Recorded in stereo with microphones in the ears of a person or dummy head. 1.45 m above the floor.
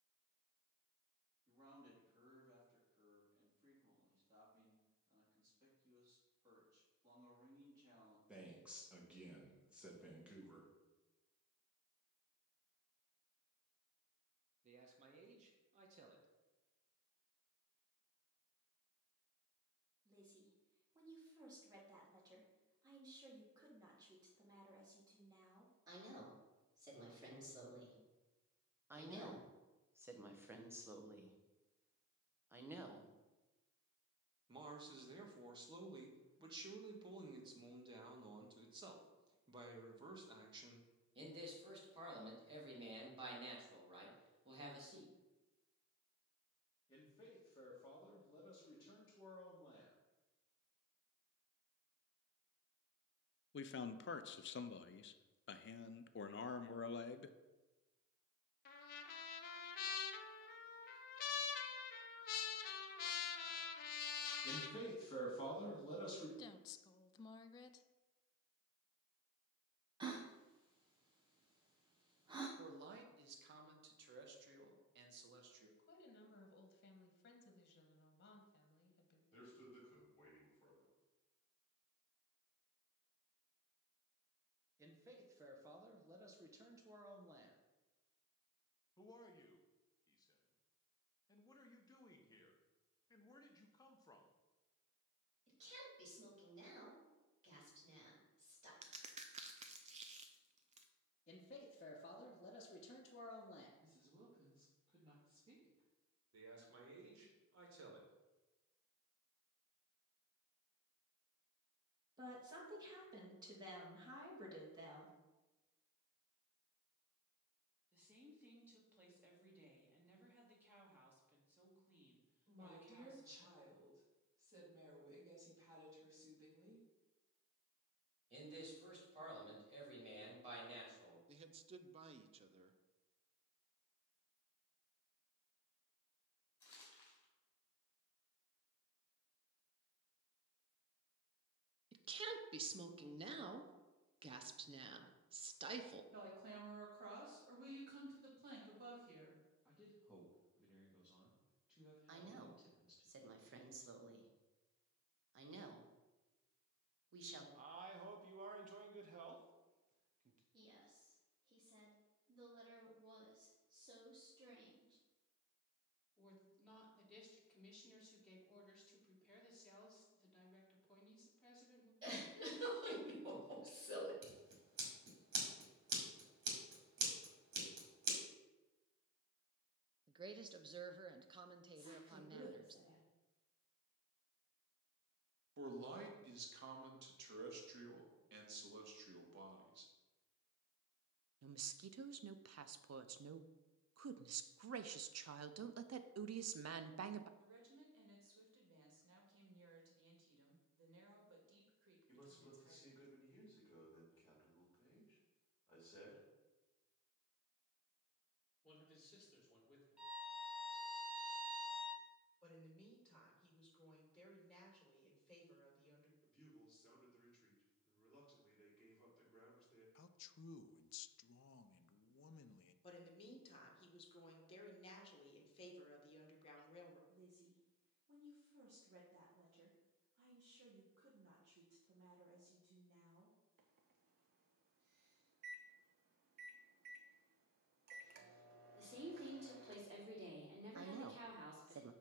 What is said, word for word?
He rounded curve after curve and frequently stopping on a conspicuous perch flung a ringing challenge. "Thanks again," said Vancouver. They ask my age, I tell it. Lizzie, when you first read that letter, I am sure you could not treat the matter as you do now. "I know," said my friend slowly. "I know," said my friend slowly. "I know." Mars is therefore slowly but surely pulling its moon down onto itself by a reverse action. In this first parliament, every man, by natural right, will have a seat. In faith, fair father, let us return to our own land. We found parts of some bodies, a hand or an arm or a leg. In faith, fair father, let us re- Don't scold, Margaret. For light is common to terrestrial and celestial. Quite a number of old family friends of the Gillenormand family have been... There stood the cook waiting for them. In faith, fair father, let us return to our own land. Who are you? He said. And what are you doing here? And where did you come from? It can't be smoking now, gasped Nan. Stop. In faith, fair father, let us return to our own land. Missus Wilkins could not speak. They ask my age, I tell it. But something happened to them, hybrided them. The same thing took place every day, and never had the cowhouse been so clean. My dear child, said Merwig as he patted her soothingly. In this first parliament, every man, by natural... They had stood by each other. It can't be smoking now, gasped Nan, stifled. Shall I clamber across, or will you come to the plank above here? I did hope, Veneria goes on, to have... I know, said my friend slowly. I know. We shall... I hope you are enjoying good health. Yes, he said. The letter was so strange. Were not the district commissioners who gave orders to prepare the cells the direct appointees the president would... I know, silly. The greatest observer and commentator upon manners. For light is common to terrestrial and celestial bodies. No mosquitoes, no passports, no... Goodness gracious, child, don't let that odious man bang about... The regiment and its swift advance now came nearer to the Antietam, the narrow but deep creek... You must have looked to see a good many years ago, then, Captain Littlepage, I said. One of his sisters went with him. But in the meantime, he was growing very naturally in favor of the under... The bugles sounded the retreat, and reluctantly they gave up the ground which they had... How true and strong and womanly... But in the meantime, he was growing very naturally in favor of the Underground Railroad. Lizzie, when you first read that letter, I am sure you could not treat the matter as you do now. The same thing took place every day, and never I had know, the cowhouse... said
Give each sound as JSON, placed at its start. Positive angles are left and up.
{"t": 1.5, "sound": "a man speaking", "side_deg": -10, "distance_m": 3.5}
{"t": 8.3, "sound": "a man speaking", "side_deg": -10, "distance_m": 1.6}
{"t": 14.6, "sound": "a man speaking", "side_deg": -40, "distance_m": 0.9}
{"t": 20.1, "sound": "a woman speaking", "side_deg": -15, "distance_m": 2.0}
{"t": 25.9, "sound": "a woman speaking", "side_deg": -15, "distance_m": 3.5}
{"t": 28.9, "sound": "a woman speaking", "side_deg": -15, "distance_m": 0.9}
{"t": 34.5, "sound": "a man speaking", "side_deg": -20, "distance_m": 1.4}
{"t": 41.1, "sound": "a man speaking", "side_deg": -25, "distance_m": 1.9}
{"t": 46.9, "sound": "a man speaking", "side_deg": 15, "distance_m": 1.4}
{"t": 53.5, "sound": "a man speaking", "side_deg": 55, "distance_m": 0.5}
{"t": 58.6, "sound": "a trumpet", "side_deg": 55, "distance_m": 0.9}
{"t": 64.4, "sound": "a man speaking", "side_deg": 20, "distance_m": 2.5}
{"t": 66.4, "sound": "a woman speaking", "side_deg": 30, "distance_m": 0.6}
{"t": 70.0, "sound": "a gasp", "side_deg": -30, "distance_m": 0.9}
{"t": 72.6, "sound": "a man speaking", "side_deg": -60, "distance_m": 1.2}
{"t": 75.8, "sound": "a woman speaking", "side_deg": 60, "distance_m": 1.4}
{"t": 79.3, "sound": "a man speaking", "side_deg": 15, "distance_m": 3.5}
{"t": 84.8, "sound": "a man speaking", "side_deg": -10, "distance_m": 1.0}
{"t": 89.0, "sound": "a man speaking", "side_deg": 15, "distance_m": 0.9}
{"t": 95.5, "sound": "a woman speaking", "side_deg": -25, "distance_m": 3.5}
{"t": 98.8, "sound": "a crack", "side_deg": -35, "distance_m": 0.5}
{"t": 101.3, "sound": "a man speaking", "side_deg": 45, "distance_m": 1.1}
{"t": 103.8, "sound": "a woman speaking", "side_deg": -25, "distance_m": 2.5}
{"t": 106.3, "sound": "a man speaking", "side_deg": -75, "distance_m": 1.9}
{"t": 112.2, "sound": "a woman speaking", "side_deg": -15, "distance_m": 2.5}
{"t": 117.9, "sound": "a woman speaking", "side_deg": -5, "distance_m": 2.0}
{"t": 122.5, "sound": "a woman speaking", "side_deg": -15, "distance_m": 3.0}
{"t": 128.3, "sound": "a man speaking", "side_deg": -25, "distance_m": 3.5}
{"t": 131.3, "sound": "a man speaking", "side_deg": -25, "distance_m": 0.5}
{"t": 136.6, "sound": "crumpling", "side_deg": 20, "distance_m": 3.5}
{"t": 141.9, "sound": "a woman speaking", "side_deg": -25, "distance_m": 0.8}
{"t": 146.1, "sound": "a woman speaking", "side_deg": -55, "distance_m": 2.5}
{"t": 149.7, "sound": "a man speaking", "side_deg": 0, "distance_m": 1.6}
{"t": 152.1, "sound": "a woman speaking", "side_deg": -70, "distance_m": 1.1}
{"t": 157.6, "sound": "a man speaking", "side_deg": -40, "distance_m": 1.1}
{"t": 160.5, "sound": "a woman speaking", "side_deg": -20, "distance_m": 1.3}
{"t": 166.2, "sound": "a woman speaking", "side_deg": 10, "distance_m": 3.0}
{"t": 172.0, "sound": "a giggle", "side_deg": -20, "distance_m": 4.0}
{"t": 174.2, "sound": "scissors", "side_deg": -70, "distance_m": 2.0}
{"t": 180.1, "sound": "a woman speaking", "side_deg": -20, "distance_m": 0.6}
{"t": 181.8, "sound": "a woman speaking", "side_deg": -30, "distance_m": 1.3}
{"t": 185.6, "sound": "a man speaking", "side_deg": -60, "distance_m": 1.6}
{"t": 191.4, "sound": "a woman speaking", "side_deg": -80, "distance_m": 0.6}
{"t": 197.4, "sound": "a woman speaking", "side_deg": -80, "distance_m": 1.9}
{"t": 202.1, "sound": "a man speaking", "side_deg": 15, "distance_m": 2.0}
{"t": 208.6, "sound": "a man speaking", "side_deg": 10, "distance_m": 3.5}
{"t": 210.0, "sound": "a violin", "side_deg": 0, "distance_m": 1.2}
{"t": 212.4, "sound": "a woman speaking", "side_deg": 10, "distance_m": 4.0}
{"t": 216.2, "sound": "a man speaking", "side_deg": 5, "distance_m": 4.0}
{"t": 219.9, "sound": "a man speaking", "side_deg": 70, "distance_m": 0.6}
{"t": 222.8, "sound": "a woman speaking", "side_deg": 40, "distance_m": 1.4}
{"t": 227.1, "sound": "a woman speaking", "side_deg": -60, "distance_m": 1.4}
{"t": 233.6, "sound": "a microwave", "side_deg": -55, "distance_m": 0.8}
{"t": 238.8, "sound": "a woman speaking", "side_deg": -35, "distance_m": 2.5}
{"t": 240.8, "sound": "a woman speaking", "side_deg": -85, "distance_m": 0.5}